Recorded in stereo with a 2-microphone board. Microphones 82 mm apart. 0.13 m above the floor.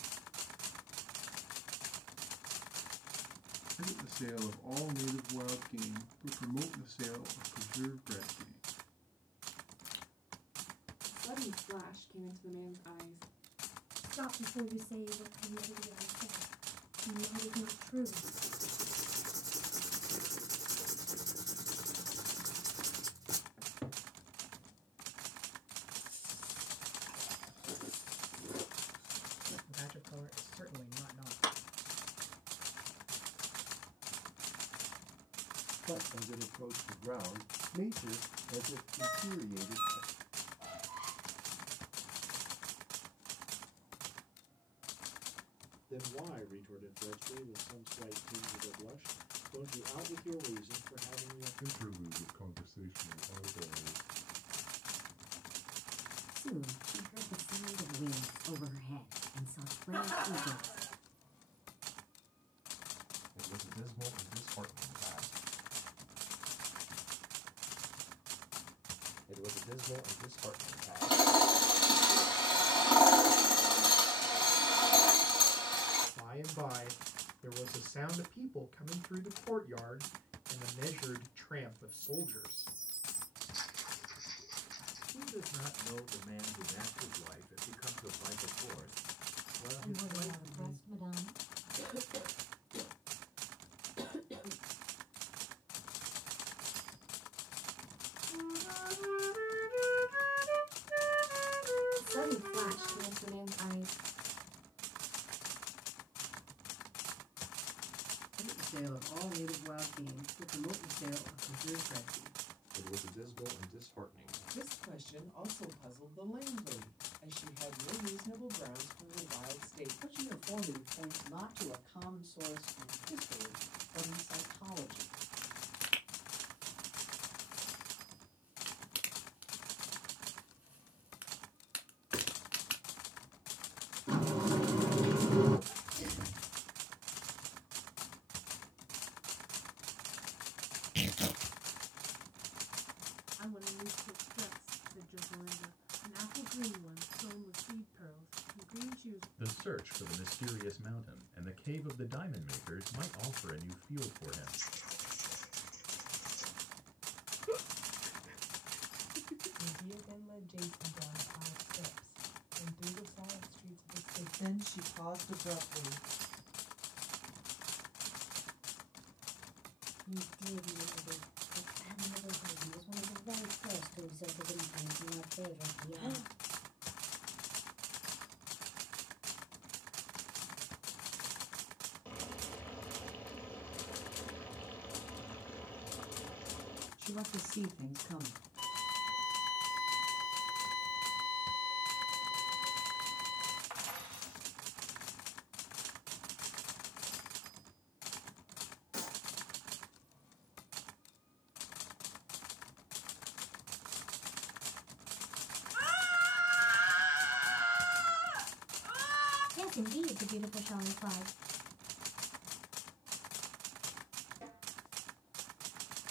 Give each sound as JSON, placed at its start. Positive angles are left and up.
{"t": 3.8, "sound": "a man speaking", "side_deg": 10, "distance_m": 1.7}
{"t": 9.5, "sound": "a pop", "side_deg": -40, "distance_m": 1.0}
{"t": 11.1, "sound": "a woman speaking", "side_deg": 40, "distance_m": 1.6}
{"t": 14.0, "sound": "a woman speaking", "side_deg": -25, "distance_m": 1.1}
{"t": 18.1, "sound": "writing", "side_deg": -45, "distance_m": 1.0}
{"t": 23.6, "sound": "a cupboard door", "side_deg": -5, "distance_m": 1.1}
{"t": 26.0, "sound": "chewing", "side_deg": -20, "distance_m": 3.5}
{"t": 29.7, "sound": "a man speaking", "side_deg": 10, "distance_m": 1.4}
{"t": 31.4, "sound": "a clap", "side_deg": 40, "distance_m": 1.3}
{"t": 35.9, "sound": "a man speaking", "side_deg": -40, "distance_m": 3.5}
{"t": 39.0, "sound": "a ringtone", "side_deg": -50, "distance_m": 2.0}
{"t": 40.6, "sound": "a squeak", "side_deg": -20, "distance_m": 2.5}
{"t": 45.9, "sound": "a man speaking", "side_deg": -15, "distance_m": 2.0}
{"t": 51.6, "sound": "a man speaking", "side_deg": -30, "distance_m": 1.4}
{"t": 56.3, "sound": "a woman speaking", "side_deg": 20, "distance_m": 1.5}
{"t": 59.9, "sound": "laughter", "side_deg": 20, "distance_m": 1.2}
{"t": 63.4, "sound": "a man speaking", "side_deg": -30, "distance_m": 3.0}
{"t": 69.3, "sound": "a man speaking", "side_deg": -30, "distance_m": 3.5}
{"t": 71.0, "sound": "hammering", "side_deg": 70, "distance_m": 2.0}
{"t": 76.2, "sound": "a man speaking", "side_deg": 15, "distance_m": 1.6}
{"t": 81.9, "sound": "a chime", "side_deg": -15, "distance_m": 2.5}
{"t": 83.4, "sound": "scissors", "side_deg": 0, "distance_m": 3.0}
{"t": 85.1, "sound": "a man speaking", "side_deg": 25, "distance_m": 1.2}
{"t": 89.8, "sound": "a woman speaking", "side_deg": -15, "distance_m": 4.5}
{"t": 91.8, "sound": "a cough", "side_deg": -10, "distance_m": 2.5}
{"t": 98.3, "sound": "a flute", "side_deg": -20, "distance_m": 1.8}
{"t": 102.0, "sound": "a woman speaking", "side_deg": -25, "distance_m": 1.4}
{"t": 108.4, "sound": "a man speaking", "side_deg": 15, "distance_m": 1.7}
{"t": 112.8, "sound": "a man speaking", "side_deg": -5, "distance_m": 2.5}
{"t": 114.5, "sound": "a woman speaking", "side_deg": 0, "distance_m": 3.0}
{"t": 120.0, "sound": "a man speaking", "side_deg": -25, "distance_m": 4.0}
{"t": 125.4, "sound": "a pop", "side_deg": -20, "distance_m": 1.1}
{"t": 132.1, "sound": "hammering", "side_deg": -25, "distance_m": 1.3}
{"t": 134.1, "sound": "a sliding door", "side_deg": -40, "distance_m": 4.0}
{"t": 135.7, "sound": "a sneeze", "side_deg": -5, "distance_m": 2.5}
{"t": 140.9, "sound": "tearing paper", "side_deg": 0, "distance_m": 0.8}
{"t": 143.4, "sound": "a woman speaking", "side_deg": -35, "distance_m": 1.5}
{"t": 149.4, "sound": "a man speaking", "side_deg": -15, "distance_m": 1.1}
{"t": 154.4, "sound": "scissors", "side_deg": -40, "distance_m": 4.0}
{"t": 157.5, "sound": "a giggle", "side_deg": -15, "distance_m": 1.3}
{"t": 159.6, "sound": "a woman speaking", "side_deg": -15, "distance_m": 4.5}
{"t": 164.4, "sound": "a woman speaking", "side_deg": 35, "distance_m": 2.0}
{"t": 170.1, "sound": "a woman speaking", "side_deg": 10, "distance_m": 2.5}
{"t": 175.9, "sound": "a gasp", "side_deg": -15, "distance_m": 3.0}
{"t": 182.1, "sound": "boiling", "side_deg": 25, "distance_m": 1.1}
{"t": 187.0, "sound": "a woman speaking", "side_deg": -35, "distance_m": 3.5}
{"t": 188.6, "sound": "a violin", "side_deg": -20, "distance_m": 4.0}
{"t": 193.7, "sound": "a dropped coin", "side_deg": -15, "distance_m": 4.0}
{"t": 198.9, "sound": "a clap", "side_deg": -40, "distance_m": 4.0}
{"t": 205.7, "sound": "a scream", "side_deg": -20, "distance_m": 1.1}
{"t": 209.6, "sound": "a woman speaking", "side_deg": -5, "distance_m": 1.4}
{"t": 214.4, "sound": "a snare drum", "side_deg": -30, "distance_m": 2.5}